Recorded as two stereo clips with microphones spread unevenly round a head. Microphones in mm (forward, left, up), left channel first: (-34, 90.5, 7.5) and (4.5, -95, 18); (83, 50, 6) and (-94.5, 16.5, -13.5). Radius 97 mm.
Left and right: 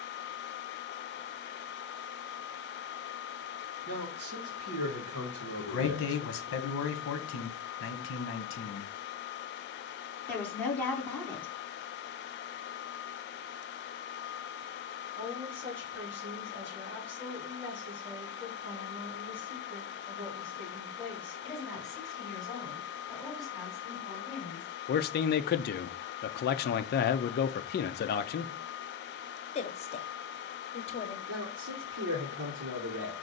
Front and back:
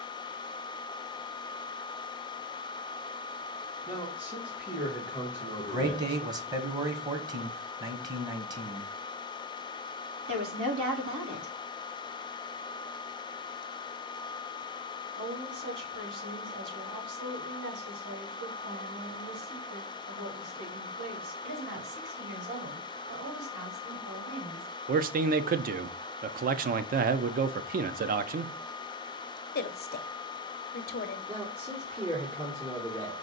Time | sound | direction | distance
3.9 | a man speaking | 85° right | 1.3 m
5.6 | a man speaking | 120° left | 1.0 m
10.3 | a woman speaking | 175° right | 2 m
15.2 | a woman speaking | 175° right | 2.5 m
21.4 | a woman speaking | 175° left | 3.5 m
24.9 | a man speaking | 145° left | 0.5 m
29.6 | a woman speaking | 40° left | 0.7 m
31.3 | a man speaking | 100° right | 1.2 m